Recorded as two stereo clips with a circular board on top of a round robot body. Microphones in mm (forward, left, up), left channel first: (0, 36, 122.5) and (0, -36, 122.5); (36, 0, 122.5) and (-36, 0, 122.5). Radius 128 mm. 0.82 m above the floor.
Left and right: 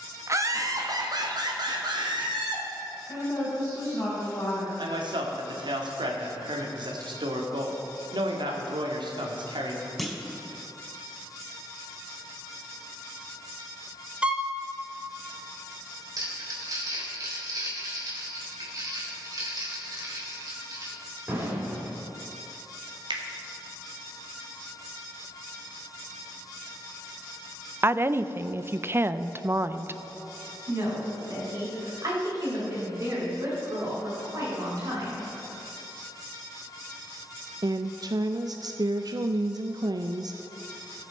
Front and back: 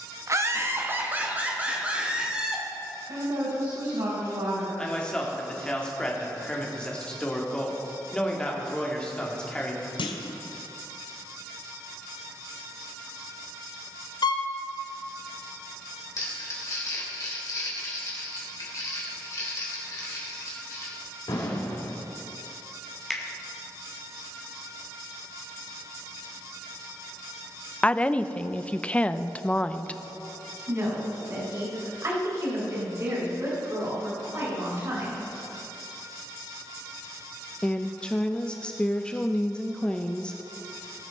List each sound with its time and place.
0.3 s laughter: 135° right, 1.6 m; by 2.6 s 105° right, 3.5 m
3.1 s a woman speaking: 160° left, 4.5 m
4.8 s a man speaking: 80° right, 2 m
10.0 s a clunk: straight ahead, 0.6 m
14.2 s a violin: 15° right, 1.1 m
16.2 s crumpling: 50° right, 3 m
21.3 s an explosion: 25° right, 3 m
23.1 s a finger snap: 85° right, 1.5 m
27.8 s a woman speaking: 60° right, 0.6 m
30.7 s a woman speaking: 130° right, 5 m
37.6 s a woman speaking: 75° right, 0.6 m